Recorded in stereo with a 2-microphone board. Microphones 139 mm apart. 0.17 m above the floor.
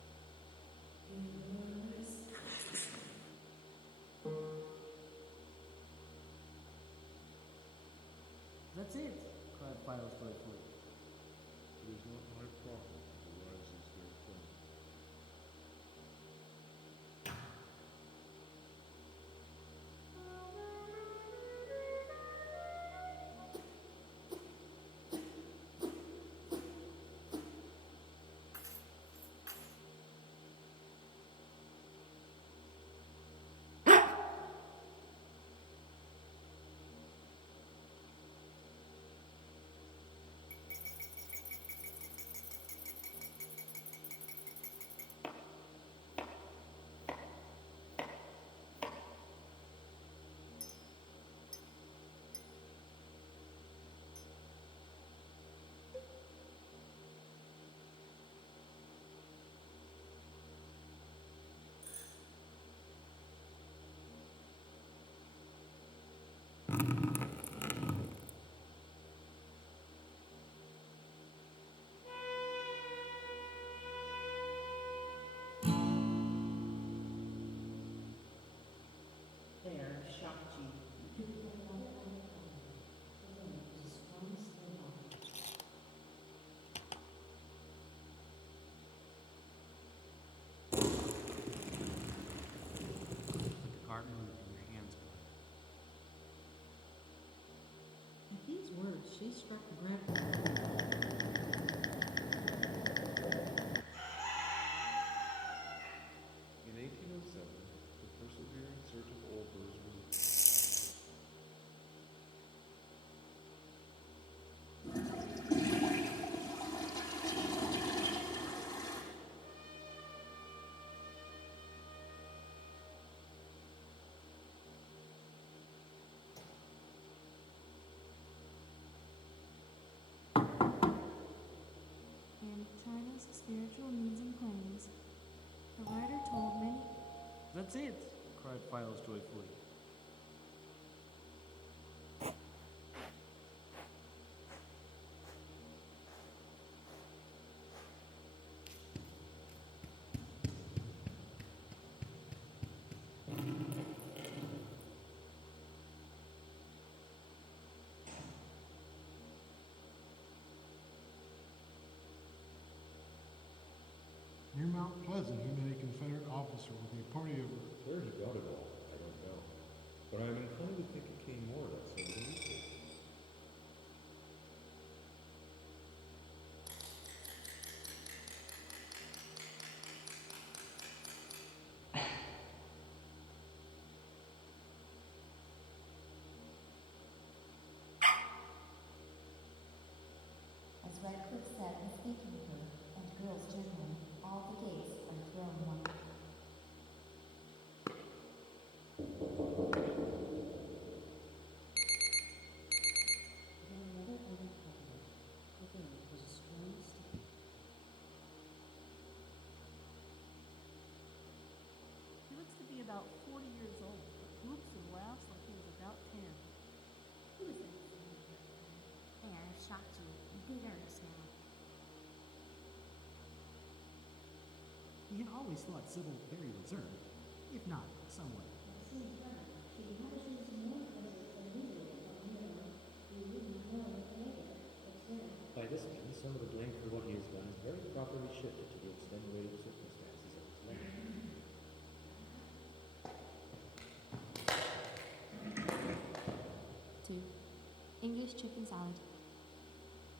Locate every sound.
0.8 s singing: 90° right, 9.5 m
2.3 s a sneeze: 15° left (ahead or behind), 2 m
4.2 s a piano: 5° right (ahead or behind), 3.5 m
8.7 s a man speaking: 25° right (ahead or behind), 1.4 m
11.8 s a man speaking: 10° left (ahead or behind), 2 m
17.2 s a thud: 65° left (ahead or behind), 2 m
20.1 s a flute: 15° right (ahead or behind), 5.5 m
23.5 s a whoosh: 30° right (ahead or behind), 3 m
28.5 s keys jangling: 25° right (ahead or behind), 1.6 m
33.9 s a dog barking: 70° right (ahead or behind), 0.6 m
40.5 s cutlery clinking: 25° left (ahead or behind), 0.9 m
45.2 s chopping: 10° left (ahead or behind), 2.5 m
50.6 s a clink: 5° left (ahead or behind), 1.1 m
55.9 s a cowbell: centre (ahead or behind), 1.3 m
61.8 s a bicycle bell: 50° left (ahead or behind), 9.5 m
66.7 s dripping: 15° left (ahead or behind), 0.8 m
72.0 s a trumpet: 60° left (ahead or behind), 6 m
75.6 s a guitar: 45° right (ahead or behind), 1.8 m
79.6 s a woman speaking: 55° left (ahead or behind), 6 m
81.3 s a woman speaking: 5° right (ahead or behind), 9 m
85.1 s a squeak: 55° left (ahead or behind), 0.6 m
90.7 s crumpling: 15° right (ahead or behind), 2.5 m
93.6 s a man speaking: 5° left (ahead or behind), 1.7 m
98.3 s a woman speaking: 40° left (ahead or behind), 2.5 m
100.1 s typing on a keyboard: 30° left (ahead or behind), 0.8 m
103.9 s a bird: 20° left (ahead or behind), 8 m
106.6 s a man speaking: 5° right (ahead or behind), 3 m
110.1 s a rattle: 20° left (ahead or behind), 1.3 m
114.8 s a toilet flushing: 25° left (ahead or behind), 8 m
119.4 s a trumpet: 75° right (ahead or behind), 7.5 m
126.3 s a microwave: 25° left (ahead or behind), 4 m
130.3 s knocking: 40° left (ahead or behind), 0.9 m
132.4 s a woman speaking: 15° left (ahead or behind), 1.2 m
135.9 s a doorbell: 55° right (ahead or behind), 10 m
137.5 s a man speaking: 5° right (ahead or behind), 1.0 m
142.2 s footsteps: 55° right (ahead or behind), 0.6 m; by 148.0 s 25° left (ahead or behind), 5 m
148.7 s tape being pulled: 10° right (ahead or behind), 3 m
153.3 s dripping: 10° right (ahead or behind), 5.5 m
158.1 s a gunshot: 65° right (ahead or behind), 3.5 m
164.5 s a man speaking: 5° left (ahead or behind), 1.7 m
167.8 s a man speaking: 50° left (ahead or behind), 3 m
172.0 s a dropped coin: 65° left (ahead or behind), 6 m
176.7 s scissors: 30° right (ahead or behind), 8.5 m
181.7 s breathing: 10° left (ahead or behind), 3.5 m
188.0 s a dog barking: 70° right (ahead or behind), 0.6 m
190.8 s a woman speaking: 30° right (ahead or behind), 6.5 m
195.8 s a clap: 20° left (ahead or behind), 1.8 m
199.0 s knocking: 40° right (ahead or behind), 4.5 m
201.8 s an alarm: 45° right (ahead or behind), 1.4 m
203.6 s a woman speaking: 40° left (ahead or behind), 3.5 m
207.1 s an explosion: 65° right (ahead or behind), 0.7 m
212.3 s a woman speaking: 15° left (ahead or behind), 1.1 m
217.4 s a woman speaking: 10° left (ahead or behind), 3 m
219.2 s a woman speaking: 25° left (ahead or behind), 1.6 m
225.1 s a man speaking: centre (ahead or behind), 1.4 m
228.6 s a woman speaking: 55° right (ahead or behind), 6.5 m
235.6 s a man speaking: 65° left (ahead or behind), 3.5 m
240.7 s breathing: centre (ahead or behind), 8.5 m
243.1 s a clap: 5° left (ahead or behind), 6 m
245.3 s a drawer: 20° right (ahead or behind), 1.8 m
247.0 s a woman speaking: 35° right (ahead or behind), 1.2 m